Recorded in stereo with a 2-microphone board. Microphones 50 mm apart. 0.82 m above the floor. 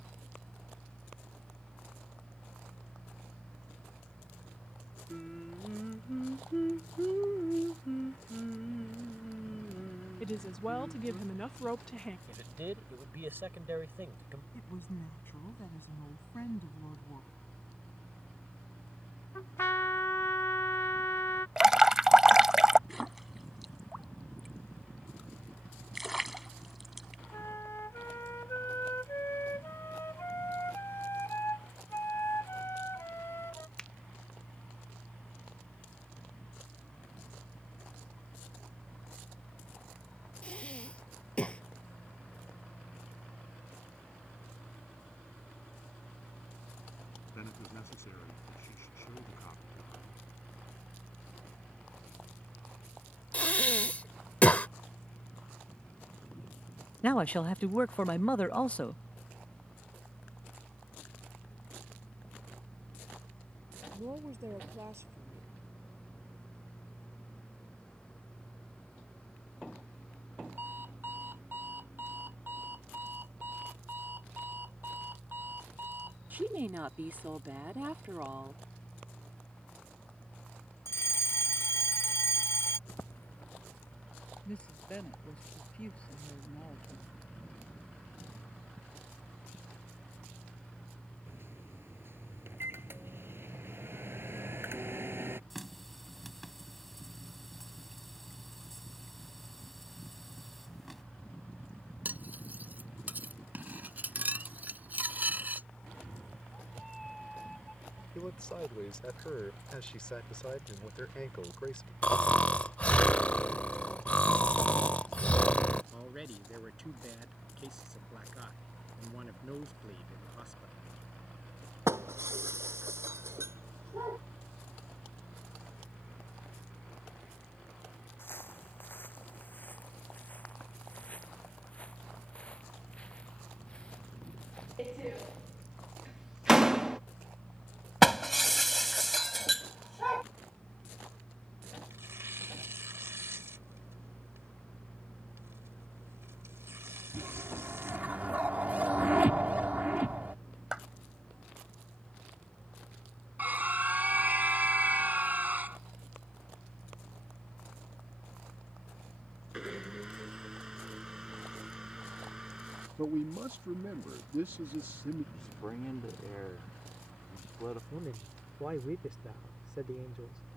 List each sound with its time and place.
5.1 s singing: 10° left (ahead or behind)
10.2 s a woman speaking: 10° left (ahead or behind)
12.3 s a man speaking: 55° right (ahead or behind)
14.5 s a woman speaking: 55° left (ahead or behind)
19.4 s a trumpet: 65° left (ahead or behind)
21.6 s dripping: 10° right (ahead or behind)
22.9 s a splash: 5° right (ahead or behind)
27.3 s a flute: 70° left (ahead or behind)
33.8 s a finger snap: 15° left (ahead or behind)
40.4 s breathing: 25° left (ahead or behind)
47.3 s a man speaking: 80° left
53.3 s breathing: 35° left (ahead or behind)
57.0 s a man speaking: 30° left (ahead or behind)
63.9 s a woman speaking: 75° right (ahead or behind)
70.6 s an alarm clock: 50° right (ahead or behind)
76.3 s a woman speaking: 45° right (ahead or behind)
80.8 s a fire alarm: 70° left (ahead or behind)
82.9 s footsteps: 55° left (ahead or behind); by 84.0 s 60° left (ahead or behind)
84.5 s a woman speaking: 25° left (ahead or behind)
91.3 s a microwave: 55° right (ahead or behind)
95.5 s a running tap: 5° left (ahead or behind)
102.0 s cutlery clinking: 40° right (ahead or behind)
105.8 s a cat meowing: centre (ahead or behind)
108.2 s a man speaking: 20° left (ahead or behind)
112.0 s snoring: 30° left (ahead or behind)
115.9 s a man speaking: 10° right (ahead or behind)
121.9 s breaking glass: 70° right (ahead or behind)
128.2 s footsteps: 55° left (ahead or behind); by 135.6 s 20° left (ahead or behind)
134.8 s a door slam: 15° right (ahead or behind)
138.0 s breaking glass: centre (ahead or behind)
141.9 s tearing paper: 70° right (ahead or behind)
147.1 s a whoosh: 40° right (ahead or behind)
150.7 s a clap: 15° right (ahead or behind)
153.4 s a scream: 40° right (ahead or behind)
159.5 s a blender: 15° right (ahead or behind)
163.0 s a man speaking: 55° right (ahead or behind)
165.3 s a man speaking: 20° left (ahead or behind)
167.9 s a man speaking: 15° right (ahead or behind)